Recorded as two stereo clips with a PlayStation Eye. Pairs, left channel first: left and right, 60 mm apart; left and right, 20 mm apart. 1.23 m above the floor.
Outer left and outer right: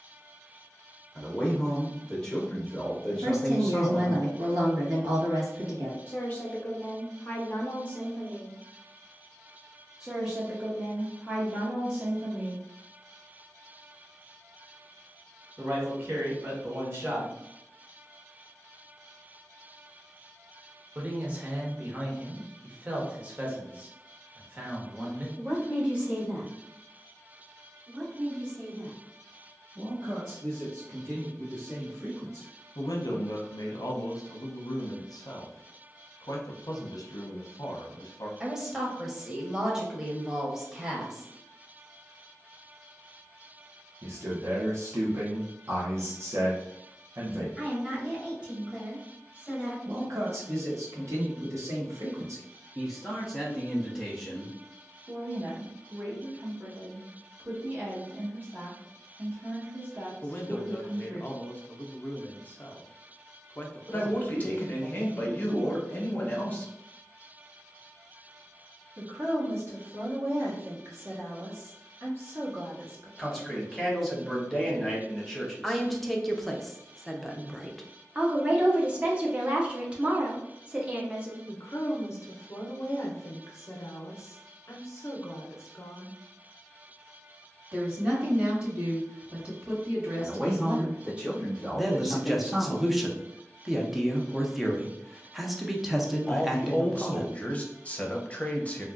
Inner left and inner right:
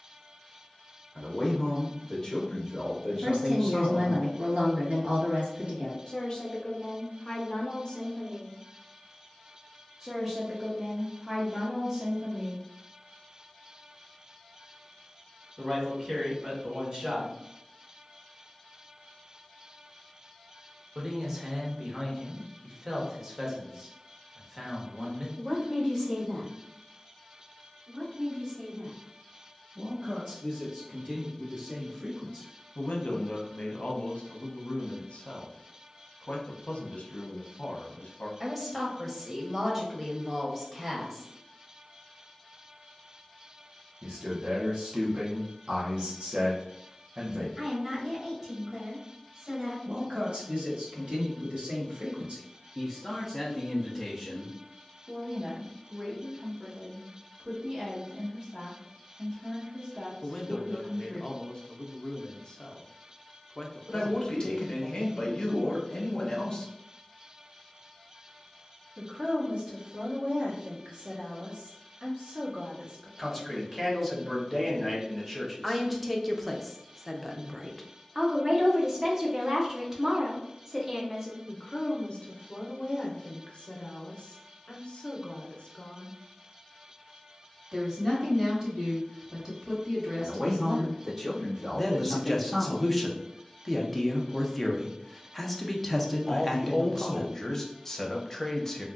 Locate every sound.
1.1 s a man speaking: 10° left (ahead or behind), 0.7 m
3.1 s a woman speaking: 85° right, 1.3 m
6.1 s a woman speaking: 25° left (ahead or behind), 0.8 m
10.0 s a woman speaking: 15° right (ahead or behind), 0.7 m
15.6 s a man speaking: 40° right (ahead or behind), 1.5 m
20.9 s a man speaking: 25° right (ahead or behind), 0.9 m
25.4 s a woman speaking: 15° right (ahead or behind), 1.5 m
27.9 s a woman speaking: 40° right (ahead or behind), 1.9 m
29.8 s a man speaking: 70° right (ahead or behind), 1.6 m
32.8 s a man speaking: 85° left, 0.6 m
38.4 s a woman speaking: 10° right (ahead or behind), 0.9 m
44.0 s a man speaking: 50° right (ahead or behind), 0.7 m
47.6 s a woman speaking: 20° right (ahead or behind), 2.0 m
49.9 s a man speaking: 55° right (ahead or behind), 1.3 m
52.8 s a man speaking: 10° right (ahead or behind), 0.6 m
55.1 s a woman speaking: 35° right (ahead or behind), 1.1 m
60.2 s a man speaking: 30° left (ahead or behind), 0.6 m
63.9 s a man speaking: 30° left (ahead or behind), 0.9 m
69.0 s a woman speaking: 45° right (ahead or behind), 1.3 m
73.2 s a man speaking: centre (ahead or behind), 1.1 m
75.6 s a woman speaking: centre (ahead or behind), 0.5 m
78.2 s a woman speaking: 20° right (ahead or behind), 0.8 m
81.5 s a woman speaking: 45° left (ahead or behind), 0.6 m
87.7 s a woman speaking: 30° right (ahead or behind), 1.1 m
90.2 s a man speaking: 20° right (ahead or behind), 0.9 m
91.8 s a man speaking: centre (ahead or behind), 0.6 m
96.3 s a man speaking: 20° left (ahead or behind), 0.7 m